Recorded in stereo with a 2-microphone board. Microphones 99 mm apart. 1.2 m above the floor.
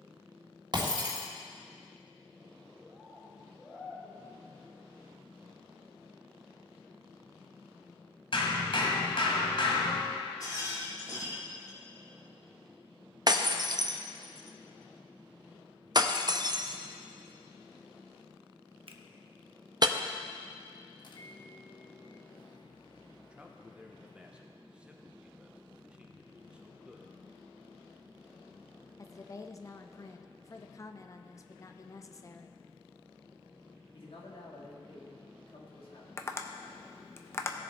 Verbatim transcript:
The debate is now in print. Further comment on this would not be necessary. He's another now.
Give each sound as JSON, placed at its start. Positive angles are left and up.
{"t": 0.7, "sound": "breaking glass", "side_deg": -50, "distance_m": 1.7}
{"t": 2.8, "sound": "a bird", "side_deg": 0, "distance_m": 3.5}
{"t": 8.3, "sound": "hammering", "side_deg": 60, "distance_m": 1.9}
{"t": 10.4, "sound": "a rattle", "side_deg": 40, "distance_m": 2.5}
{"t": 13.3, "sound": "breaking glass", "side_deg": -45, "distance_m": 0.6}
{"t": 18.9, "sound": "a finger snap", "side_deg": -60, "distance_m": 0.8}
{"t": 21.0, "sound": "a microwave", "side_deg": 45, "distance_m": 1.3}
{"t": 23.3, "sound": "a man speaking", "side_deg": -10, "distance_m": 1.1}
{"t": 29.0, "sound": "a woman speaking", "side_deg": 35, "distance_m": 0.7}
{"t": 33.9, "sound": "a man speaking", "side_deg": 65, "distance_m": 2.0}
{"t": 36.2, "sound": "tapping", "side_deg": 25, "distance_m": 0.7}